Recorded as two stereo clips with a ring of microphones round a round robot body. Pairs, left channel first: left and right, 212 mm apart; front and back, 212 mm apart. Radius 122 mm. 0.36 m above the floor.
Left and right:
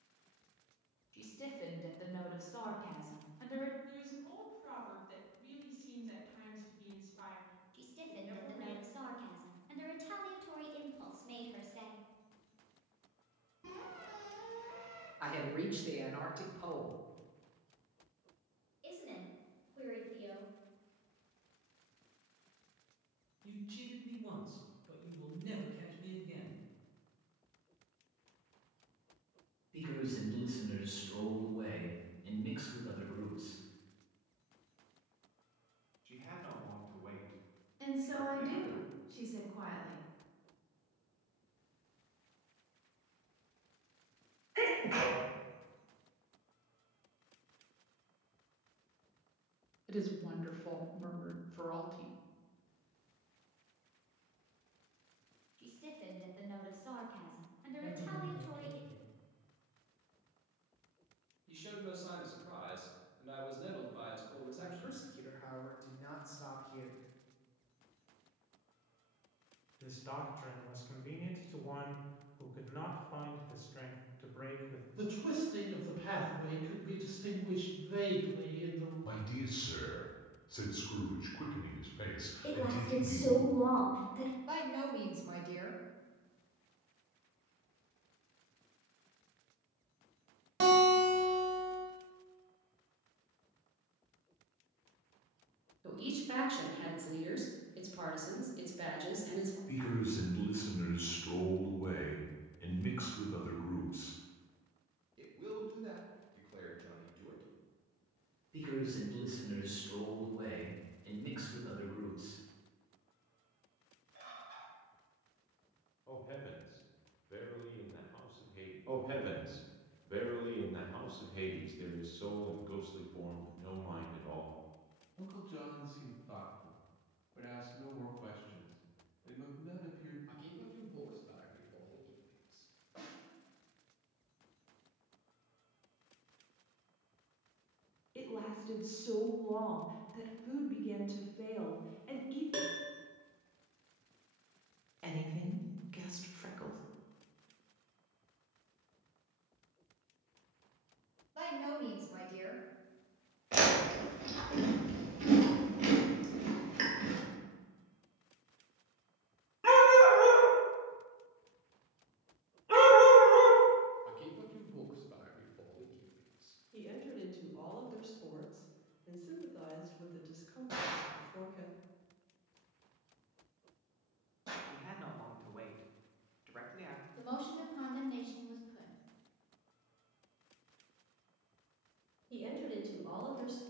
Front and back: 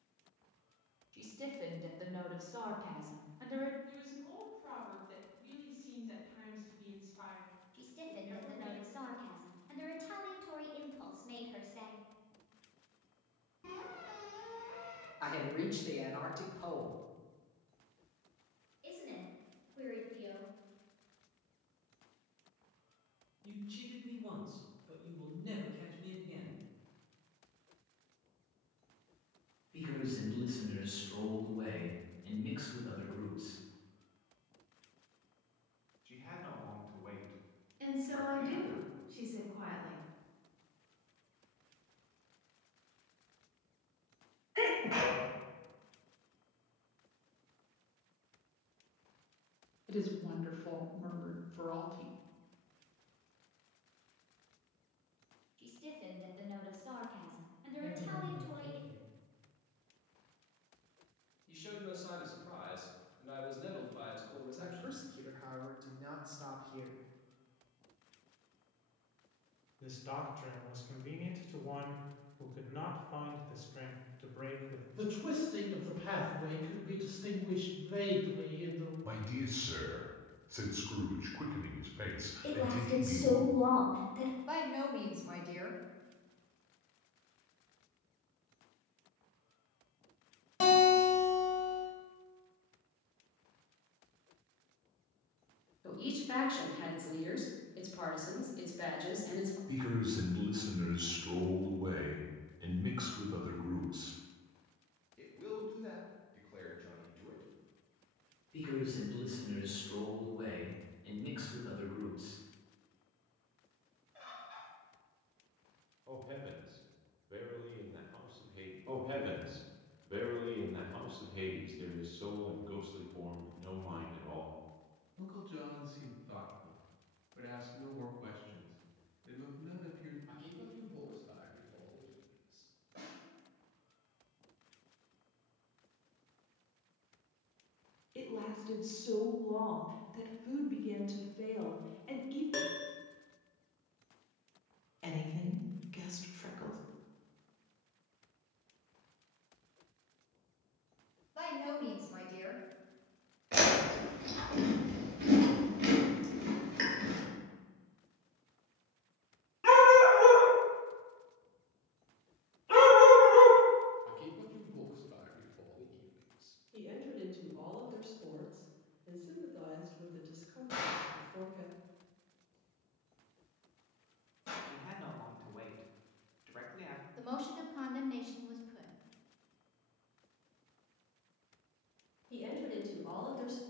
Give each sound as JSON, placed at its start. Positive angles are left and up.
{"t": 1.1, "sound": "a woman speaking", "azimuth_deg": 140, "distance_m": 0.8}
{"t": 3.9, "sound": "a woman speaking", "azimuth_deg": -65, "distance_m": 1.8}
{"t": 7.7, "sound": "a woman speaking", "azimuth_deg": -75, "distance_m": 0.9}
{"t": 13.6, "sound": "a squeak", "azimuth_deg": -15, "distance_m": 1.8}
{"t": 15.2, "sound": "a man speaking", "azimuth_deg": -25, "distance_m": 0.8}
{"t": 18.8, "sound": "a woman speaking", "azimuth_deg": -140, "distance_m": 1.4}
{"t": 23.4, "sound": "a man speaking", "azimuth_deg": -115, "distance_m": 1.5}
{"t": 29.7, "sound": "a man speaking", "azimuth_deg": -50, "distance_m": 1.6}
{"t": 36.0, "sound": "a man speaking", "azimuth_deg": -45, "distance_m": 1.4}
{"t": 37.8, "sound": "a woman speaking", "azimuth_deg": -155, "distance_m": 1.2}
{"t": 44.5, "sound": "a sneeze", "azimuth_deg": -135, "distance_m": 0.9}
{"t": 49.9, "sound": "a woman speaking", "azimuth_deg": 0, "distance_m": 1.0}
{"t": 55.6, "sound": "a woman speaking", "azimuth_deg": -165, "distance_m": 1.0}
{"t": 57.8, "sound": "a man speaking", "azimuth_deg": -175, "distance_m": 1.4}
{"t": 61.5, "sound": "a man speaking", "azimuth_deg": -40, "distance_m": 1.4}
{"t": 64.6, "sound": "a man speaking", "azimuth_deg": 150, "distance_m": 0.8}
{"t": 69.8, "sound": "a man speaking", "azimuth_deg": 20, "distance_m": 1.1}
{"t": 75.0, "sound": "a man speaking", "azimuth_deg": -95, "distance_m": 2.0}
{"t": 79.0, "sound": "a man speaking", "azimuth_deg": 120, "distance_m": 0.8}
{"t": 82.4, "sound": "a woman speaking", "azimuth_deg": 15, "distance_m": 1.3}
{"t": 84.5, "sound": "a woman speaking", "azimuth_deg": -105, "distance_m": 0.8}
{"t": 90.6, "sound": "a guitar", "azimuth_deg": -55, "distance_m": 1.0}
{"t": 95.8, "sound": "a woman speaking", "azimuth_deg": -50, "distance_m": 1.1}
{"t": 99.7, "sound": "a man speaking", "azimuth_deg": 150, "distance_m": 0.8}
{"t": 105.2, "sound": "a man speaking", "azimuth_deg": -80, "distance_m": 0.9}
{"t": 108.5, "sound": "a man speaking", "azimuth_deg": -35, "distance_m": 1.2}
{"t": 114.2, "sound": "a bird", "azimuth_deg": -100, "distance_m": 1.9}
{"t": 116.1, "sound": "a man speaking", "azimuth_deg": 150, "distance_m": 0.9}
{"t": 118.9, "sound": "a man speaking", "azimuth_deg": -140, "distance_m": 0.9}
{"t": 125.2, "sound": "a man speaking", "azimuth_deg": -170, "distance_m": 1.8}
{"t": 130.3, "sound": "a man speaking", "azimuth_deg": -120, "distance_m": 1.5}
{"t": 132.9, "sound": "a snare drum", "azimuth_deg": 180, "distance_m": 1.2}
{"t": 138.2, "sound": "a woman speaking", "azimuth_deg": 15, "distance_m": 1.1}
{"t": 142.5, "sound": "a piano", "azimuth_deg": -60, "distance_m": 1.0}
{"t": 145.0, "sound": "a woman speaking", "azimuth_deg": -10, "distance_m": 1.0}
{"t": 151.3, "sound": "a woman speaking", "azimuth_deg": -45, "distance_m": 1.6}
{"t": 153.5, "sound": "chewing", "azimuth_deg": -145, "distance_m": 0.9}
{"t": 159.6, "sound": "a dog barking", "azimuth_deg": -10, "distance_m": 1.6}
{"t": 164.1, "sound": "a man speaking", "azimuth_deg": -10, "distance_m": 1.0}
{"t": 166.7, "sound": "a woman speaking", "azimuth_deg": 180, "distance_m": 1.2}
{"t": 170.7, "sound": "a gunshot", "azimuth_deg": -20, "distance_m": 1.6}
{"t": 174.7, "sound": "a man speaking", "azimuth_deg": -15, "distance_m": 0.8}
{"t": 177.2, "sound": "a woman speaking", "azimuth_deg": 95, "distance_m": 0.9}
{"t": 182.3, "sound": "a woman speaking", "azimuth_deg": -30, "distance_m": 1.7}